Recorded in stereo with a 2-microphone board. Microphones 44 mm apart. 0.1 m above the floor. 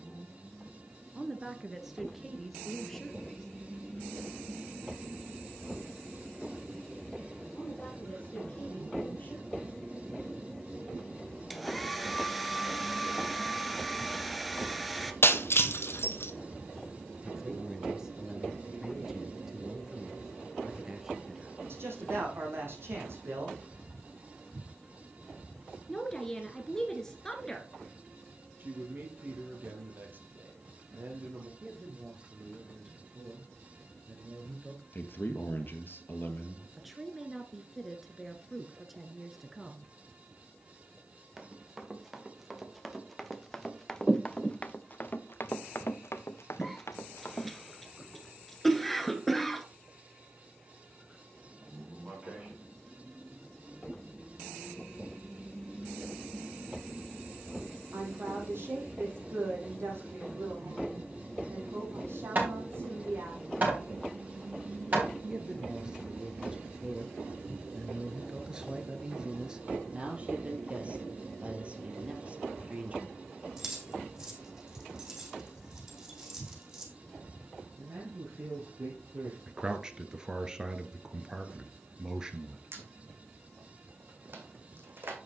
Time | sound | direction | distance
1.1 | a woman speaking | 20° right (ahead or behind) | 1.1 m
7.5 | a woman speaking | 35° left (ahead or behind) | 2.5 m
11.5 | a hair dryer | centre (ahead or behind) | 0.9 m
15.2 | breaking glass | 60° left (ahead or behind) | 0.8 m
17.2 | a man speaking | 15° right (ahead or behind) | 2 m
21.6 | a man speaking | 65° right (ahead or behind) | 3.5 m
25.9 | a woman speaking | 10° left (ahead or behind) | 1.3 m
28.6 | a man speaking | 50° right (ahead or behind) | 3 m
31.6 | a man speaking | 25° right (ahead or behind) | 2 m
34.9 | a man speaking | 50° left (ahead or behind) | 1.6 m
36.8 | a woman speaking | 5° right (ahead or behind) | 1.2 m
41.4 | running footsteps | 10° right (ahead or behind) | 2.5 m
46.6 | a cough | 5° left (ahead or behind) | 1.2 m
52.0 | a man speaking | 30° right (ahead or behind) | 3 m
57.9 | a woman speaking | 70° right (ahead or behind) | 4 m
62.4 | hammering | 40° right (ahead or behind) | 4.5 m
65.3 | a man speaking | 20° right (ahead or behind) | 1.3 m
69.9 | a man speaking | 30° right (ahead or behind) | 2.5 m
73.6 | keys jangling | 15° right (ahead or behind) | 3 m
77.8 | a man speaking | 55° right (ahead or behind) | 3.5 m
79.5 | a man speaking | 15° right (ahead or behind) | 1.3 m
82.7 | a squeak | 60° right (ahead or behind) | 1.9 m